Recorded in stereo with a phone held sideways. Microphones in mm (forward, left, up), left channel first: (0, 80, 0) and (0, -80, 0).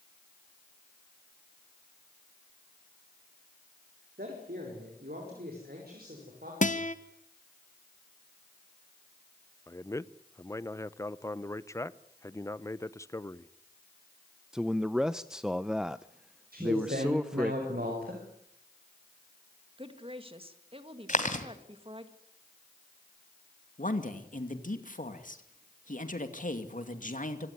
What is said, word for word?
That fearing it, you ought to be as anxious as the fox. I admit, I might not have got upon the right track had you not made that discovery. So when the rest saw that, she they were so afraid. Malta. Good gracious, it will be perfect before I... One day, in the deep forest, he entered a cave where the giant...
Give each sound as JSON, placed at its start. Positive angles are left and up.
{"t": 4.2, "sound": "a man speaking", "side_deg": -75, "distance_m": 4.5}
{"t": 6.6, "sound": "a guitar", "side_deg": 50, "distance_m": 1.1}
{"t": 9.7, "sound": "a man speaking", "side_deg": 20, "distance_m": 0.8}
{"t": 14.5, "sound": "a man speaking", "side_deg": -5, "distance_m": 0.6}
{"t": 16.5, "sound": "a man speaking", "side_deg": -75, "distance_m": 5.5}
{"t": 19.8, "sound": "a woman speaking", "side_deg": -35, "distance_m": 2.5}
{"t": 21.1, "sound": "chewing", "side_deg": 50, "distance_m": 2.0}
{"t": 23.8, "sound": "a man speaking", "side_deg": 55, "distance_m": 2.5}